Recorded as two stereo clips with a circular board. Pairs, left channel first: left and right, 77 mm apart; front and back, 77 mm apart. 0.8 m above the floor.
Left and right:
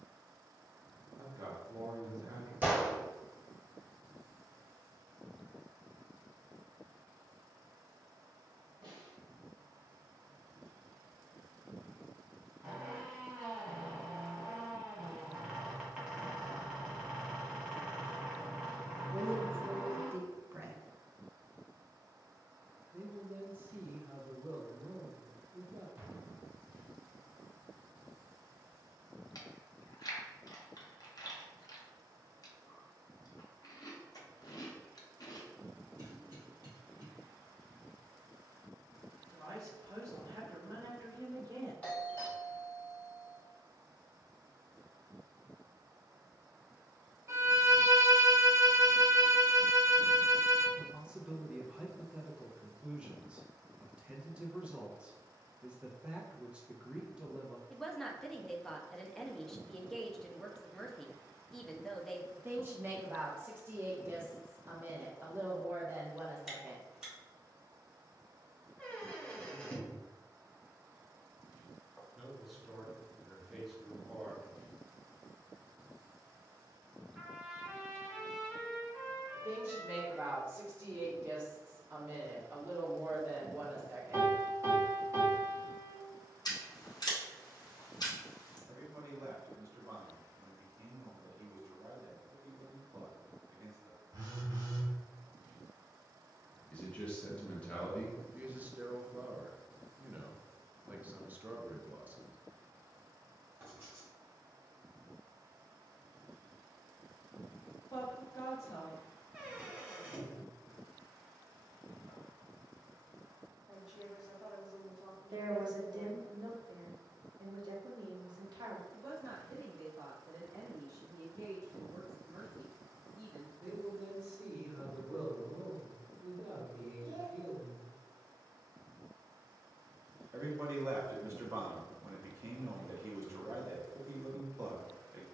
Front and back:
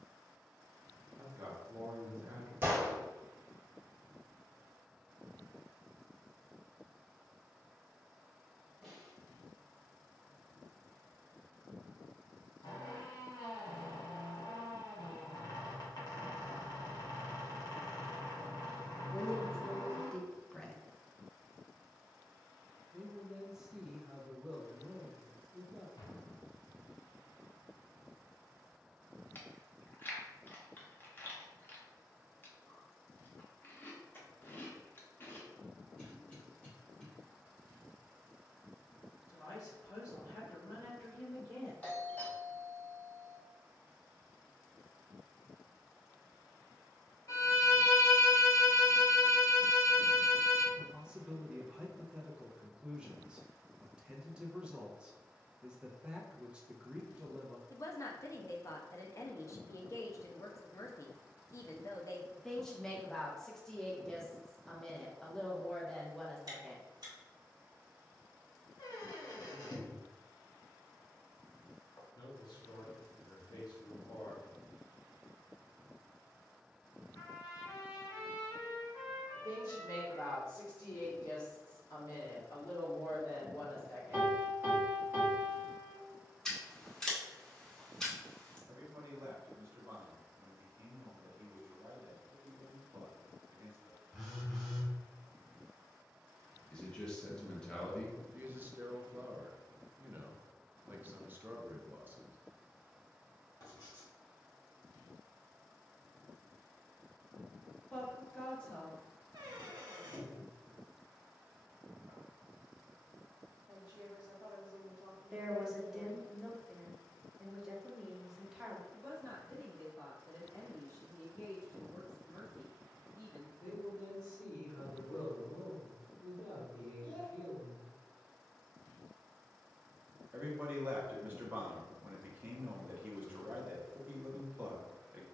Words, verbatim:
I've got Florian's address. Wonderful deep breath. We will then see how the will knowing is done. So I suppose I'll have to run after him again. The possibility of hypothetical conclusions, of tentative results, is the fact which the Greek dilemma... It was not fitting, they thought, that an enemy should be engaged in works of mercy, even though they... The thing should make about sixty-eight discs a minute, a little more than one a second. Note the snort and her face grew hard. The thing should make about sixty-eight discs a minute, a little more than one a second. Everybody laughed at Mister Bonham when it became known that he was to ride that pretty wooden club against the... Is it just sentimentality, or is a sterile flower? You know, like some strawberry blossoms. But with God's help... And Jervis, I thought I was only talking... There was a dim note there, in which every meaning was entirely... It was not fitting, they thought, that an enemy should be engaged in works of mercy, even... They will then see how the will knowing, without the aid of feeling. Everybody laughed at Mister Bonham when it became known that he was to ride that pretty wooden club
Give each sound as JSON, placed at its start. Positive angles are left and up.
{"t": 1.2, "sound": "a man speaking", "azimuth_deg": -125, "distance_m": 0.9}
{"t": 2.6, "sound": "a gunshot", "azimuth_deg": -140, "distance_m": 1.2}
{"t": 8.8, "sound": "a snare drum", "azimuth_deg": -85, "distance_m": 1.6}
{"t": 12.6, "sound": "a squeak", "azimuth_deg": -20, "distance_m": 1.5}
{"t": 19.1, "sound": "a woman speaking", "azimuth_deg": -70, "distance_m": 0.6}
{"t": 22.9, "sound": "a man speaking", "azimuth_deg": -105, "distance_m": 0.6}
{"t": 26.0, "sound": "an explosion", "azimuth_deg": -30, "distance_m": 0.6}
{"t": 29.4, "sound": "chewing", "azimuth_deg": 60, "distance_m": 0.7}
{"t": 36.0, "sound": "a cough", "azimuth_deg": -70, "distance_m": 1.6}
{"t": 39.3, "sound": "a woman speaking", "azimuth_deg": -40, "distance_m": 1.7}
{"t": 41.8, "sound": "a doorbell", "azimuth_deg": 40, "distance_m": 1.1}
{"t": 47.3, "sound": "a violin", "azimuth_deg": -45, "distance_m": 0.6}
{"t": 50.8, "sound": "a man speaking", "azimuth_deg": -130, "distance_m": 0.6}
{"t": 57.7, "sound": "a woman speaking", "azimuth_deg": 5, "distance_m": 0.5}
{"t": 62.4, "sound": "a woman speaking", "azimuth_deg": -75, "distance_m": 0.7}
{"t": 66.5, "sound": "chewing", "azimuth_deg": -170, "distance_m": 1.2}
{"t": 68.8, "sound": "a squeak", "azimuth_deg": 15, "distance_m": 0.9}
{"t": 72.2, "sound": "a man speaking", "azimuth_deg": 0, "distance_m": 0.7}
{"t": 77.2, "sound": "a trumpet", "azimuth_deg": -15, "distance_m": 1.4}
{"t": 79.3, "sound": "a woman speaking", "azimuth_deg": -30, "distance_m": 1.3}
{"t": 84.1, "sound": "a piano", "azimuth_deg": -125, "distance_m": 1.3}
{"t": 86.5, "sound": "scissors", "azimuth_deg": 80, "distance_m": 0.9}
{"t": 88.7, "sound": "a man speaking", "azimuth_deg": -130, "distance_m": 1.1}
{"t": 94.1, "sound": "a phone buzzing", "azimuth_deg": -85, "distance_m": 1.4}
{"t": 96.7, "sound": "a man speaking", "azimuth_deg": 55, "distance_m": 0.7}
{"t": 98.3, "sound": "a man speaking", "azimuth_deg": -140, "distance_m": 0.5}
{"t": 103.6, "sound": "writing", "azimuth_deg": -35, "distance_m": 1.5}
{"t": 107.9, "sound": "a woman speaking", "azimuth_deg": 70, "distance_m": 1.2}
{"t": 109.3, "sound": "a squeak", "azimuth_deg": -160, "distance_m": 1.0}
{"t": 113.7, "sound": "a woman speaking", "azimuth_deg": -15, "distance_m": 1.6}
{"t": 115.3, "sound": "a woman speaking", "azimuth_deg": -100, "distance_m": 0.9}
{"t": 118.9, "sound": "a woman speaking", "azimuth_deg": -50, "distance_m": 2.0}
{"t": 123.6, "sound": "a man speaking", "azimuth_deg": -30, "distance_m": 1.5}
{"t": 127.0, "sound": "a child speaking", "azimuth_deg": -70, "distance_m": 1.0}
{"t": 130.3, "sound": "a man speaking", "azimuth_deg": -125, "distance_m": 0.8}